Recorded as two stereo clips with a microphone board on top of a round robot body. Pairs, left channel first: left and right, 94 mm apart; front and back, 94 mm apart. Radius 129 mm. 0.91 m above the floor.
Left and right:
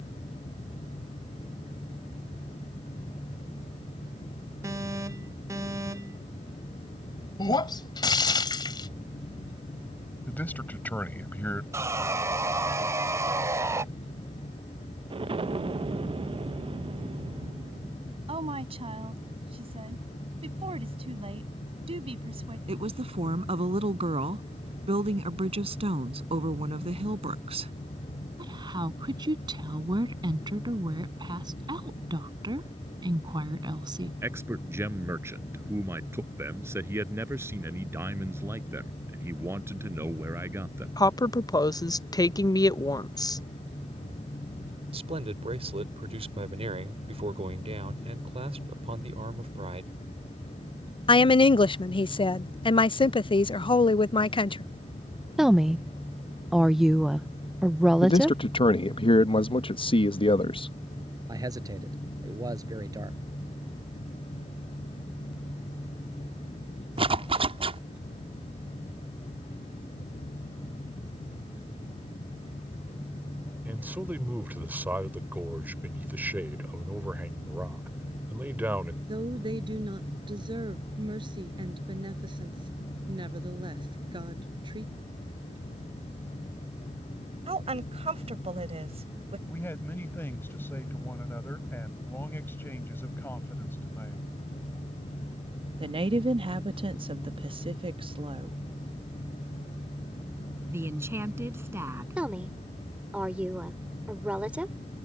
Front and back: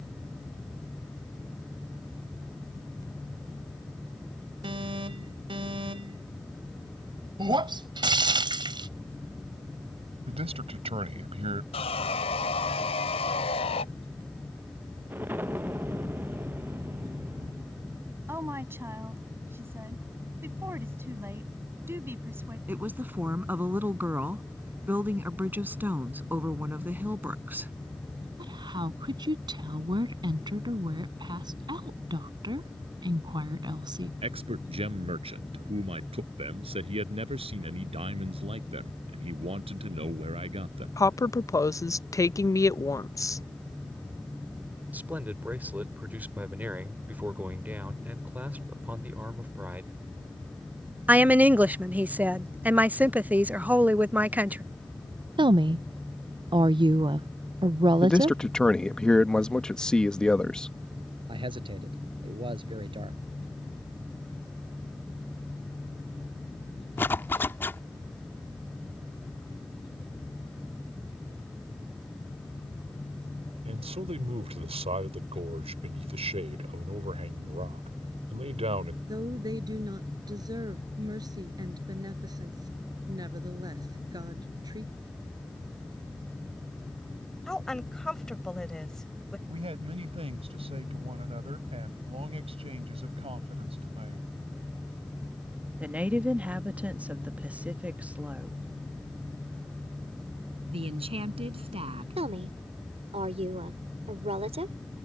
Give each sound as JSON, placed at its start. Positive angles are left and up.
{"t": 4.6, "sound": "an alarm", "azimuth_deg": -150}
{"t": 7.4, "sound": "breaking glass", "azimuth_deg": 140}
{"t": 10.3, "sound": "a man speaking", "azimuth_deg": 165}
{"t": 11.7, "sound": "sawing", "azimuth_deg": -30}
{"t": 15.1, "sound": "an explosion", "azimuth_deg": -110}
{"t": 18.3, "sound": "a woman speaking", "azimuth_deg": -110}
{"t": 22.7, "sound": "a woman speaking", "azimuth_deg": -105}
{"t": 28.4, "sound": "a woman speaking", "azimuth_deg": -135}
{"t": 34.2, "sound": "a man speaking", "azimuth_deg": -155}
{"t": 41.0, "sound": "a woman speaking", "azimuth_deg": 50}
{"t": 44.9, "sound": "a man speaking", "azimuth_deg": -105}
{"t": 51.1, "sound": "a woman speaking", "azimuth_deg": 110}
{"t": 55.4, "sound": "a woman speaking", "azimuth_deg": -175}
{"t": 58.0, "sound": "a man speaking", "azimuth_deg": 80}
{"t": 61.3, "sound": "a man speaking", "azimuth_deg": -140}
{"t": 67.0, "sound": "a zipper", "azimuth_deg": -70}
{"t": 73.7, "sound": "a man speaking", "azimuth_deg": -160}
{"t": 79.1, "sound": "a woman speaking", "azimuth_deg": -130}
{"t": 87.5, "sound": "a woman speaking", "azimuth_deg": -85}
{"t": 89.5, "sound": "a man speaking", "azimuth_deg": 160}
{"t": 95.8, "sound": "a woman speaking", "azimuth_deg": -105}
{"t": 100.7, "sound": "a woman speaking", "azimuth_deg": -155}
{"t": 102.2, "sound": "a woman speaking", "azimuth_deg": -165}